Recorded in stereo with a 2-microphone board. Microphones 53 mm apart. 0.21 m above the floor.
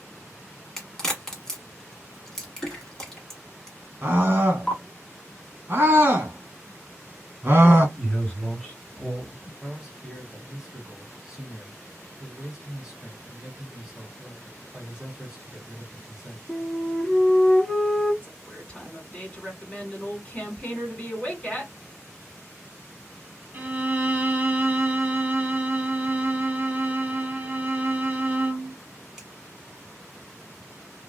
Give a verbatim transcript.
Ah! Ah! Ah! He has lost all. If I was here at Easter Gold sooner, he was wasting his strength and making himself welcome by his efforts to get rid of the consent. It's a weird time of day to recommend an old campaigner to be awake at.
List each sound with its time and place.
0.8 s a crack: 10° left (ahead or behind), 1.1 m
4.0 s a scream: 35° right (ahead or behind), 1.2 m
8.0 s a man speaking: 20° left (ahead or behind), 2.5 m
9.6 s a man speaking: 15° right (ahead or behind), 1.1 m
16.5 s a flute: 10° left (ahead or behind), 1.4 m
18.2 s a woman speaking: 20° left (ahead or behind), 2 m
23.5 s a violin: 35° right (ahead or behind), 0.6 m
29.2 s a finger snap: 10° right (ahead or behind), 1.5 m